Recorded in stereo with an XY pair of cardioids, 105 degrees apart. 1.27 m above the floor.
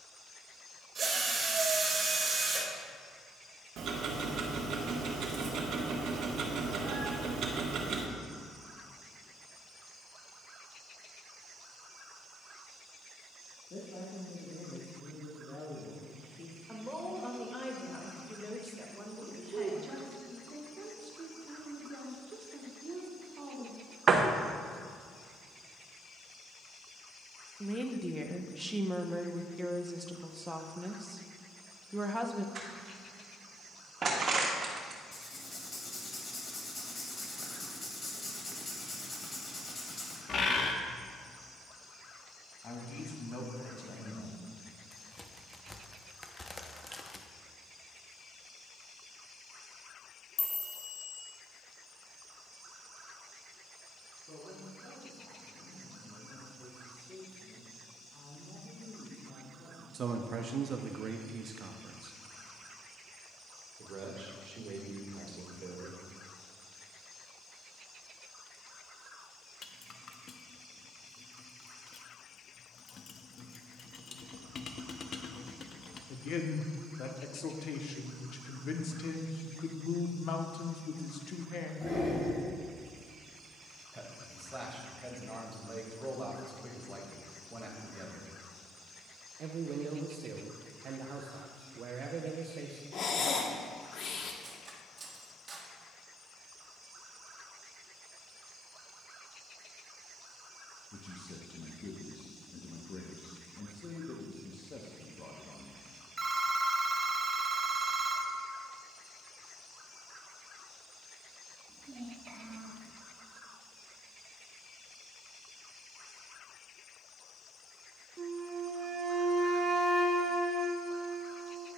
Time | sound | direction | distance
0.9 | a drill | 40° right | 2 m
3.8 | ticking | 70° right | 1.0 m
13.7 | a man speaking | 50° left | 1.4 m
16.7 | a woman speaking | 5° left | 1.9 m
19.2 | a woman speaking | 40° right | 2 m
24.1 | a door slam | 55° right | 0.8 m
27.6 | a woman speaking | 10° right | 0.8 m
32.5 | crushing | 50° right | 1.5 m
35.1 | writing | 25° left | 1.8 m
40.3 | a bird | 45° left | 1.0 m
42.6 | a man speaking | 50° left | 2 m
44.9 | a crack | 15° left | 0.7 m
50.4 | a chime | 60° left | 1.0 m
54.3 | a man speaking | 30° left | 3 m
59.9 | a man speaking | 55° right | 0.5 m
63.8 | a man speaking | 70° right | 1.4 m
69.6 | a rattle | 45° left | 0.6 m
76.1 | a man speaking | 65° left | 1.0 m
81.8 | breathing | 40° left | 2.5 m
83.9 | a man speaking | 15° right | 1.8 m
89.4 | a man speaking | 60° right | 0.7 m
92.9 | breathing | 55° left | 1.0 m
94.4 | cutlery clinking | 35° right | 1.6 m
100.9 | a man speaking | 45° left | 0.9 m
106.2 | a phone ringing | 30° right | 0.8 m
111.7 | a child speaking | 25° right | 1.0 m
118.2 | a flute | 40° right | 0.8 m